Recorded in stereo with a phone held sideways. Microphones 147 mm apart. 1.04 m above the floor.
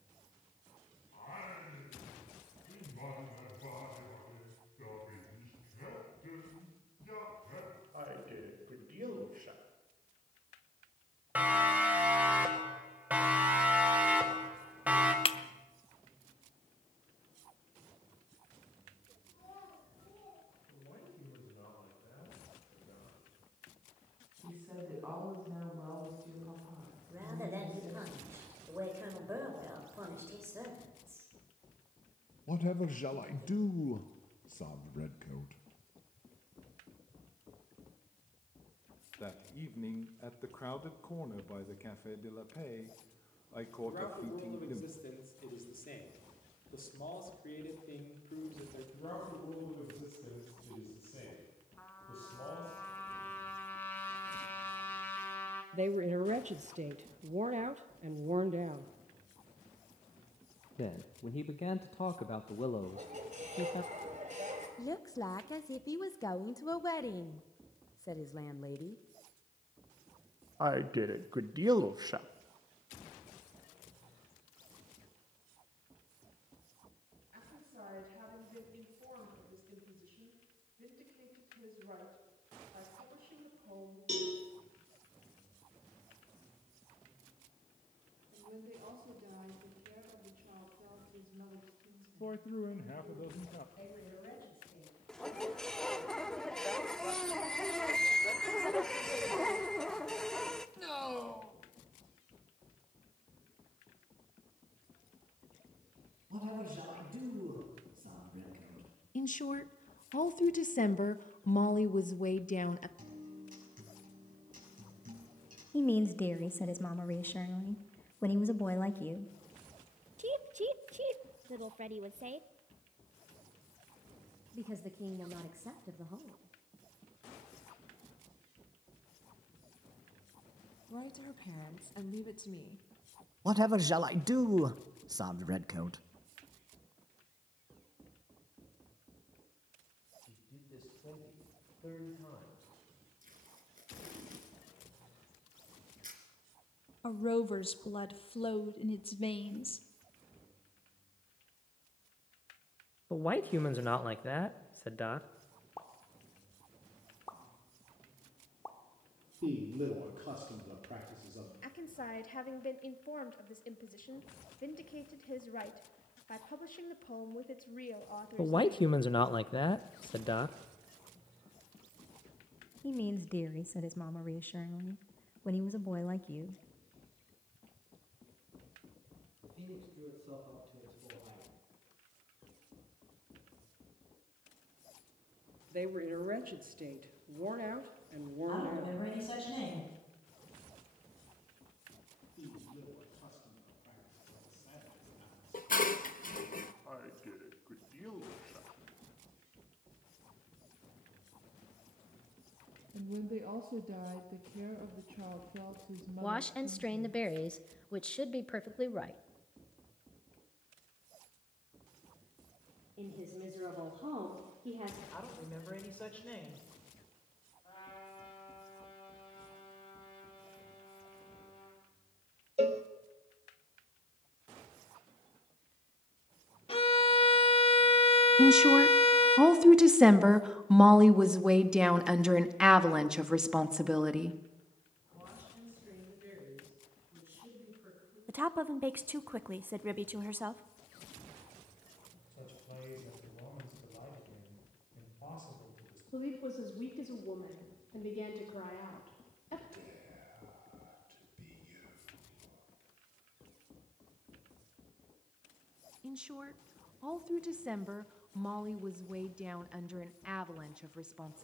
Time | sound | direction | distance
1.1 | singing | 75° left (ahead or behind) | 8 m
7.9 | a man speaking | 75° right (ahead or behind) | 5.5 m
11.3 | a siren | 10° right (ahead or behind) | 5 m
15.2 | breaking glass | 40° left (ahead or behind) | 0.8 m
19.3 | a child speaking | 50° left (ahead or behind) | 8 m
20.7 | a man speaking | 80° left | 5.5 m
24.4 | a woman speaking | 10° right (ahead or behind) | 9 m
27.1 | a woman speaking | 15° right (ahead or behind) | 5.5 m
32.5 | a man speaking | 65° left (ahead or behind) | 0.8 m
39.2 | a man speaking | 15° left (ahead or behind) | 1.4 m
43.9 | a man speaking | 75° left (ahead or behind) | 3 m
48.9 | a man speaking | 45° left (ahead or behind) | 5 m
51.8 | a trumpet | 15° left (ahead or behind) | 2.5 m
55.7 | a woman speaking | 55° right (ahead or behind) | 0.7 m
60.8 | a man speaking | 50° left (ahead or behind) | 0.8 m
62.8 | a squeak | 55° right (ahead or behind) | 2.5 m
64.8 | a woman speaking | 25° left (ahead or behind) | 0.8 m
70.6 | a man speaking | 25° right (ahead or behind) | 0.6 m
77.3 | a woman speaking | 80° right | 8 m
84.1 | a cowbell | 55° right (ahead or behind) | 6 m
88.3 | a woman speaking | 75° right (ahead or behind) | 3.5 m
92.2 | a man speaking | 70° left (ahead or behind) | 0.9 m
93.8 | a woman speaking | 75° left (ahead or behind) | 7.5 m
95.1 | a squeak | 5° left (ahead or behind) | 0.7 m
100.8 | a man speaking | centre (ahead or behind) | 1.4 m
106.3 | a man speaking | 70° right (ahead or behind) | 8.5 m
109.2 | a woman speaking | 60° left (ahead or behind) | 0.8 m
113.0 | a guitar | 65° right (ahead or behind) | 6.5 m
115.7 | a woman speaking | 15° left (ahead or behind) | 1.2 m
120.2 | a woman speaking | 55° right (ahead or behind) | 0.6 m
124.5 | a woman speaking | 20° right (ahead or behind) | 1.1 m
130.9 | a woman speaking | 30° left (ahead or behind) | 1.2 m
133.4 | a man speaking | 25° right (ahead or behind) | 0.5 m
140.2 | a man speaking | 25° left (ahead or behind) | 4.5 m
143.2 | tape being pulled | 70° right (ahead or behind) | 2.5 m
147.0 | a woman speaking | 40° left (ahead or behind) | 0.8 m
153.1 | a man speaking | 10° left (ahead or behind) | 0.8 m
155.8 | a pop | 20° left (ahead or behind) | 1.5 m
159.4 | a man speaking | 60° right (ahead or behind) | 2.5 m
161.6 | a woman speaking | 65° left (ahead or behind) | 1.3 m
168.4 | a man speaking | 35° left (ahead or behind) | 0.5 m
172.8 | a woman speaking | 15° left (ahead or behind) | 0.7 m
179.4 | a man speaking | 45° right (ahead or behind) | 9.5 m
185.7 | a woman speaking | 75° right (ahead or behind) | 1.5 m
188.5 | a man speaking | 40° left (ahead or behind) | 8 m
192.4 | a man speaking | 50° left (ahead or behind) | 7.5 m
195.5 | dishes clattering | 70° left (ahead or behind) | 0.7 m
196.8 | a man speaking | 5° left (ahead or behind) | 2.5 m
202.9 | a woman speaking | 80° right | 1.0 m
206.2 | a woman speaking | 5° left (ahead or behind) | 0.7 m
213.0 | a woman speaking | 50° right (ahead or behind) | 2.5 m
215.1 | a man speaking | 10° left (ahead or behind) | 3.5 m
217.6 | a trumpet | 40° left (ahead or behind) | 6 m
222.6 | a cowbell | 45° right (ahead or behind) | 1.4 m
226.7 | a violin | 40° left (ahead or behind) | 1.4 m
228.4 | a woman speaking | 5° right (ahead or behind) | 1.2 m
235.1 | a woman speaking | 15° right (ahead or behind) | 9.5 m
238.3 | a woman speaking | 15° right (ahead or behind) | 0.8 m
242.3 | a man speaking | 65° left (ahead or behind) | 5.5 m
246.1 | a woman speaking | 50° left (ahead or behind) | 2 m
249.7 | whispering | 85° right | 4 m
256.0 | a woman speaking | 5° right (ahead or behind) | 0.8 m